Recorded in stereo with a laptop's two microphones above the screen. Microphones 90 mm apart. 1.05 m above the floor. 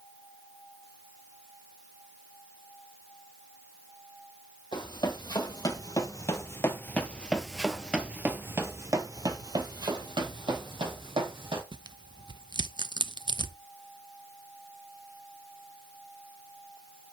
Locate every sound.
4.7 s running footsteps: 55° left (ahead or behind), 2 m; by 11.6 s 65° right (ahead or behind), 2.5 m
11.7 s tearing paper: 55° right (ahead or behind), 0.5 m